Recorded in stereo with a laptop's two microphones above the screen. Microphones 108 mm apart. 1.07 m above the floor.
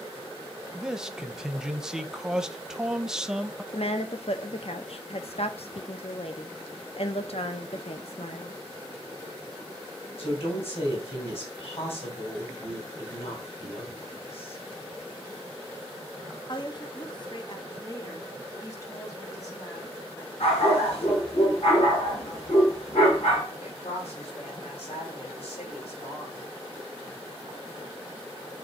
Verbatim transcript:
This contingency cost Tom some... The man at the foot of the couch had stopped speaking to the lady and looked on with a faint smile. So don't say a thing is possible when it could not be otherwise. I'll interpret straight out later. These tolls were described. Frosty's been outside of the city's gone.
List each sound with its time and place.
0.7 s a man speaking: 5° right (ahead or behind), 0.6 m
3.7 s a woman speaking: 65° left (ahead or behind), 0.9 m
10.2 s a woman speaking: 60° left (ahead or behind), 3.5 m
16.5 s a woman speaking: 45° left (ahead or behind), 1.4 m
17.8 s a woman speaking: 30° left (ahead or behind), 2.5 m
20.4 s a dog barking: 75° left (ahead or behind), 3.5 m
23.5 s a woman speaking: 75° left (ahead or behind), 3 m